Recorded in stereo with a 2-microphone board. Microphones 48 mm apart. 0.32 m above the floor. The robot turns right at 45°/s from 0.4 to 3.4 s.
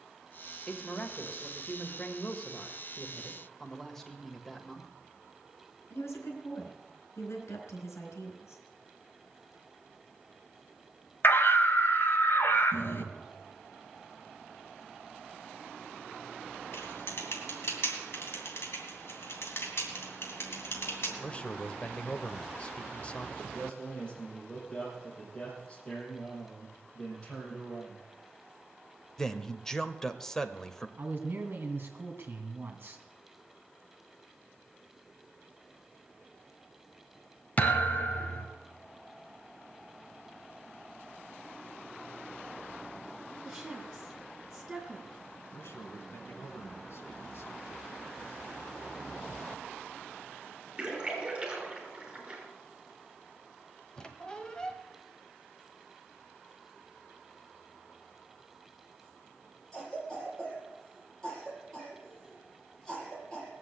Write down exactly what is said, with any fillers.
It's miraculous what the human brain will survive, he admitted, on the last evening of that month. He was a good boy. He lived up to his ideals. Mercer was bending over me, speaking softly. Just one instant he looked up at the death staring down on him, then turned away. Then he jumped up suddenly from... I was nearly in the school team once. The shacks. Stucco. Mercer was bending over me, speaking softly.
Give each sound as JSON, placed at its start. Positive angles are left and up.
{"t": 0.7, "sound": "a woman speaking", "side_deg": 15, "distance_m": 1.5}
{"t": 5.9, "sound": "a woman speaking", "side_deg": 75, "distance_m": 4.5}
{"t": 11.2, "sound": "a scream", "side_deg": 50, "distance_m": 1.5}
{"t": 16.7, "sound": "typing on a keyboard", "side_deg": 60, "distance_m": 2.5}
{"t": 21.2, "sound": "a man speaking", "side_deg": 25, "distance_m": 0.9}
{"t": 23.4, "sound": "a man speaking", "side_deg": 20, "distance_m": 10.0}
{"t": 29.2, "sound": "a man speaking", "side_deg": 10, "distance_m": 0.8}
{"t": 31.0, "sound": "a man speaking", "side_deg": -50, "distance_m": 2.5}
{"t": 37.6, "sound": "a thud", "side_deg": 35, "distance_m": 2.0}
{"t": 43.4, "sound": "a woman speaking", "side_deg": -10, "distance_m": 4.5}
{"t": 45.5, "sound": "a man speaking", "side_deg": 60, "distance_m": 2.5}
{"t": 50.8, "sound": "a splash", "side_deg": -20, "distance_m": 4.5}
{"t": 54.0, "sound": "a squeak", "side_deg": 15, "distance_m": 1.4}
{"t": 59.7, "sound": "a cough", "side_deg": 10, "distance_m": 8.5}